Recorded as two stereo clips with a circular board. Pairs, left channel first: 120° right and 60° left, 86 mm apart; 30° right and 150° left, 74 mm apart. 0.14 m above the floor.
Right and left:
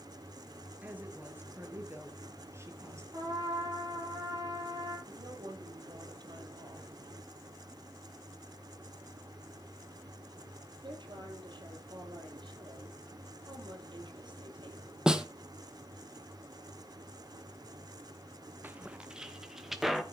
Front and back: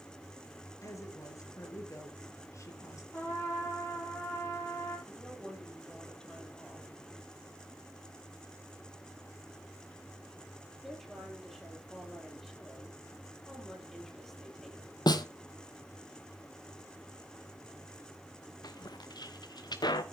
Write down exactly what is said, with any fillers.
as it was partly built, she paused. No wonder you got it right off. They're trying to show Paula and Shelly how much interest they take.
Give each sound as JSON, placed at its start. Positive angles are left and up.
{"t": 0.8, "sound": "a woman speaking", "azimuth_deg": -5, "distance_m": 2.0}
{"t": 3.1, "sound": "a trumpet", "azimuth_deg": 25, "distance_m": 4.0}
{"t": 5.1, "sound": "a woman speaking", "azimuth_deg": 50, "distance_m": 5.5}
{"t": 10.8, "sound": "a woman speaking", "azimuth_deg": 55, "distance_m": 4.5}
{"t": 15.1, "sound": "a snare drum", "azimuth_deg": -20, "distance_m": 0.9}
{"t": 18.6, "sound": "footsteps", "azimuth_deg": -5, "distance_m": 0.6}